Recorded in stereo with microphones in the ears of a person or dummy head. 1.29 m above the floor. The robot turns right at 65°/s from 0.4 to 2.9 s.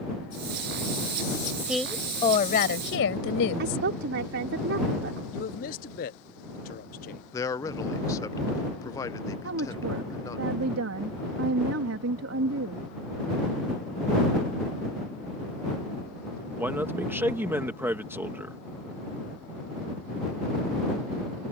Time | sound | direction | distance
1.6 | a woman speaking | 15° right | ?
3.6 | a woman speaking | 70° right (ahead or behind) | ?
5.3 | a man speaking | 55° left (ahead or behind) | ?
7.3 | a man speaking | 25° left (ahead or behind) | ?
9.4 | a woman speaking | 90° right | ?
16.6 | a man speaking | 10° right (ahead or behind) | ?